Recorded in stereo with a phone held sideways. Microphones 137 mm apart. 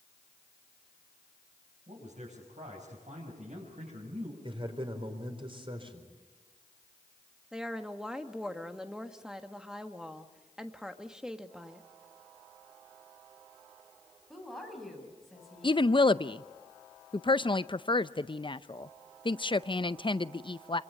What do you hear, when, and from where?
1.9 s a man speaking: 65° right (ahead or behind), 5 m
4.4 s a man speaking: 40° right (ahead or behind), 4 m
7.5 s a woman speaking: 5° right (ahead or behind), 1.4 m
14.3 s a woman speaking: centre (ahead or behind), 5.5 m
15.6 s a woman speaking: 35° left (ahead or behind), 0.5 m